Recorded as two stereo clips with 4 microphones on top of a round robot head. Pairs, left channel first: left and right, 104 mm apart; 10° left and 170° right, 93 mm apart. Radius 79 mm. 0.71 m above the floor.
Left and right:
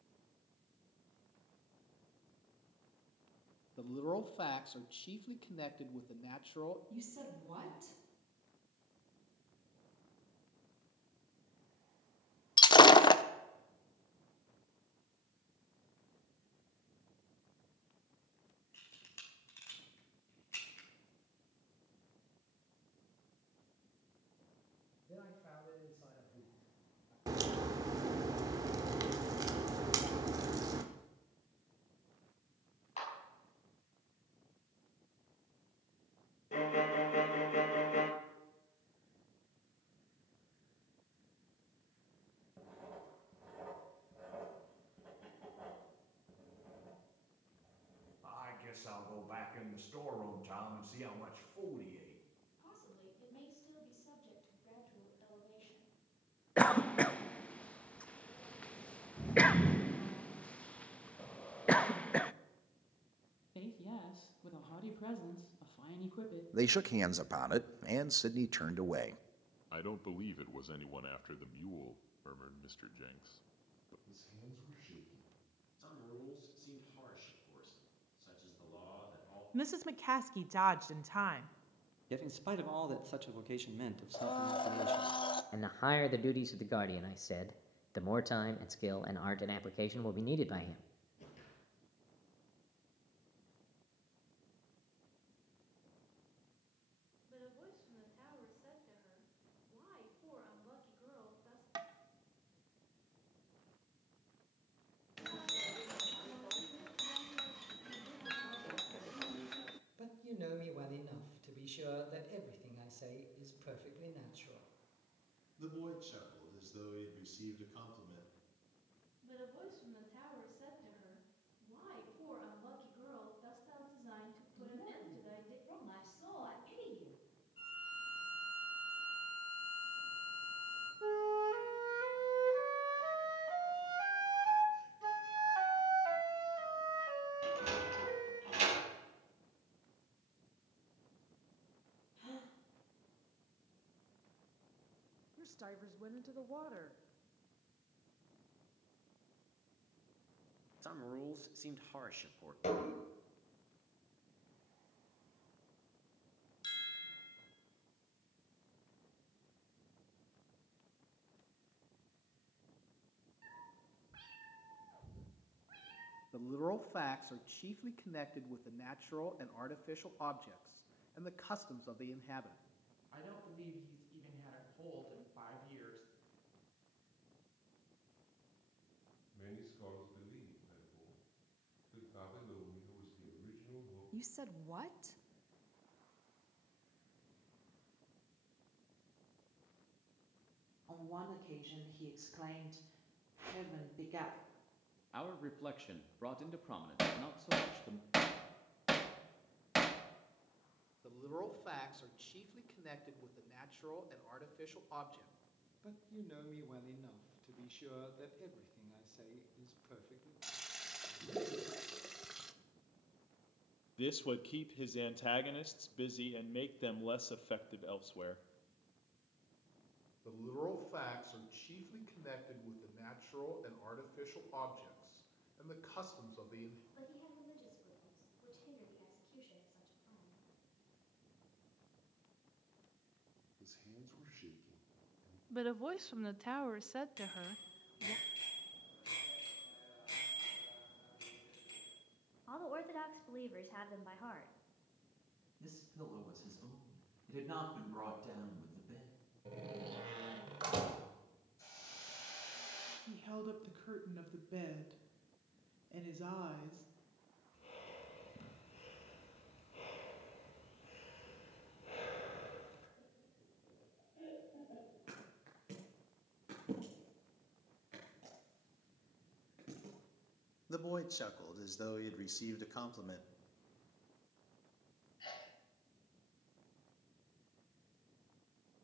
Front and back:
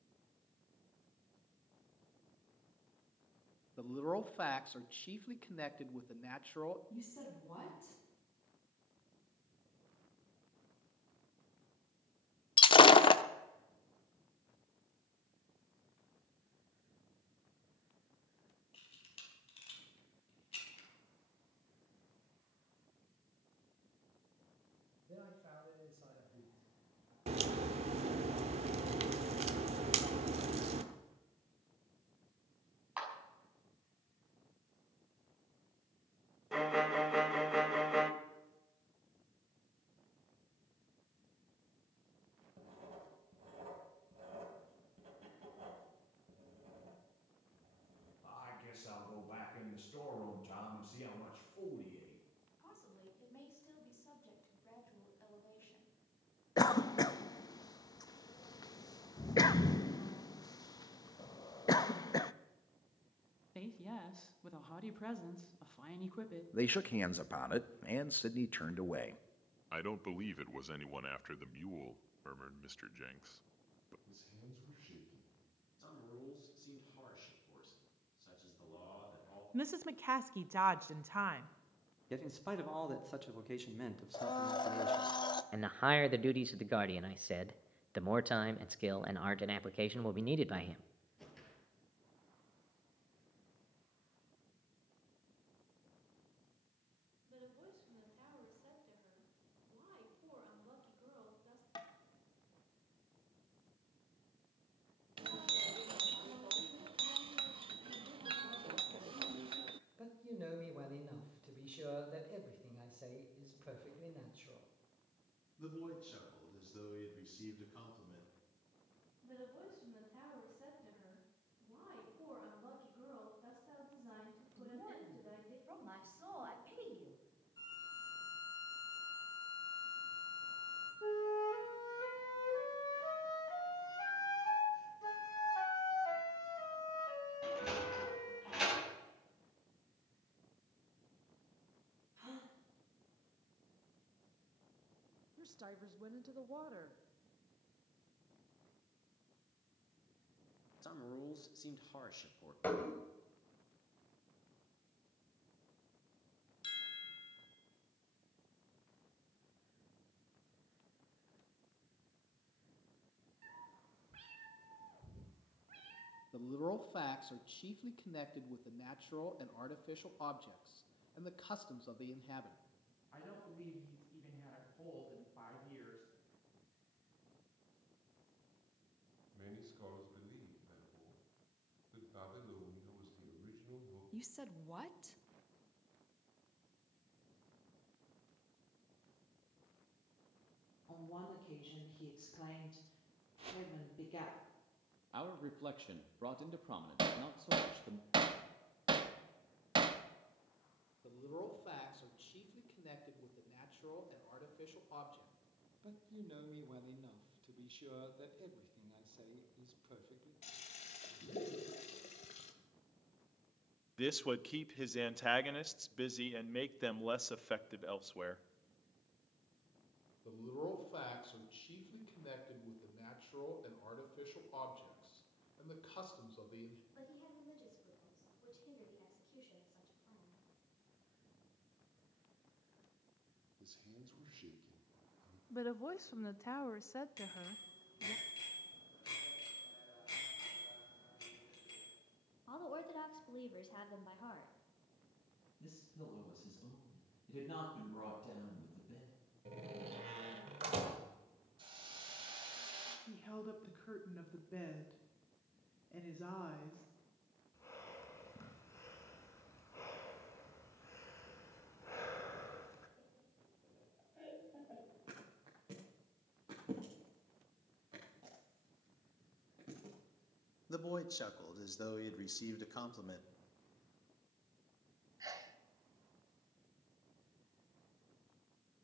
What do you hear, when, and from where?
3.8 s a man speaking: 80° left, 1.0 m
6.9 s a woman speaking: 65° right, 6 m
12.6 s breaking glass: 40° left, 0.7 m
18.7 s a camera shutter: 25° left, 4.5 m
25.1 s a man speaking: 170° left, 4 m
27.3 s a crack: 155° right, 1.0 m
33.0 s a clap: 110° left, 6 m
36.5 s a violin: 100° left, 1.7 m
42.6 s writing: 170° right, 4.5 m
48.2 s a man speaking: 25° right, 4.5 m
52.6 s a woman speaking: 70° left, 6.5 m
56.6 s a cough: 20° left, 0.6 m
63.5 s a woman speaking: 90° left, 1.4 m
66.5 s a man speaking: 55° right, 0.5 m
69.7 s a man speaking: 100° left, 0.6 m
74.1 s a man speaking: 155° right, 4 m
75.8 s a man speaking: 50° left, 9 m
79.5 s a woman speaking: 130° right, 0.5 m
82.1 s a man speaking: 85° right, 1.4 m
84.1 s a blender: 50° left, 0.7 m
85.5 s a man speaking: 120° left, 0.5 m
91.2 s a whoosh: 95° left, 3.5 m
97.3 s a woman speaking: 170° right, 3 m
101.8 s tapping: 45° right, 1.3 m
105.2 s a clink: straight behind, 0.6 m
110.0 s a man speaking: 95° right, 3 m
115.6 s a man speaking: 75° right, 6.5 m
119.2 s a woman speaking: 100° right, 6 m
124.6 s a woman speaking: 120° left, 4.5 m
127.6 s a violin: 55° left, 4 m
131.0 s a flute: 45° right, 1.9 m
137.4 s a sliding door: 85° right, 6.5 m
142.2 s a gasp: 125° left, 6.5 m
145.4 s a woman speaking: 140° right, 1.1 m
150.8 s a man speaking: 30° right, 1.3 m
152.6 s dishes clattering: 80° left, 2.5 m
156.6 s a chime: 40° left, 3 m
163.4 s a cat meowing: 150° right, 1.4 m
166.3 s a man speaking: 25° left, 0.9 m
173.1 s a woman speaking: 65° right, 6.5 m
179.3 s a man speaking: 145° left, 4.5 m
184.1 s a woman speaking: 85° right, 0.8 m
190.9 s a woman speaking: 35° right, 2 m
193.4 s a whoosh: 160° right, 1.5 m
195.1 s a man speaking: 175° left, 0.9 m
197.0 s hammering: straight behind, 1.1 m
201.0 s a man speaking: 5° left, 2 m
205.8 s a man speaking: 175° right, 2 m
210.4 s a toilet flushing: 5° right, 1.1 m
214.0 s a man speaking: 100° left, 0.8 m
220.2 s a man speaking: 25° left, 3 m
226.9 s a woman speaking: 50° left, 9.5 m
233.6 s a man speaking: 155° right, 2 m
235.5 s a woman speaking: 15° right, 0.5 m
237.2 s a bicycle bell: 50° left, 9 m
242.5 s a woman speaking: 20° left, 1.7 m
245.6 s a woman speaking: 30° right, 5 m
249.4 s a door slam: 145° right, 2.0 m
251.6 s a hiss: 155° left, 4 m
253.1 s a woman speaking: 70° right, 1.7 m
257.5 s breathing: 65° left, 1.9 m
263.0 s laughter: 95° left, 5 m
265.1 s a thud: 115° right, 7 m
270.7 s a man speaking: 45° left, 1.4 m
275.2 s a sneeze: 135° left, 1.4 m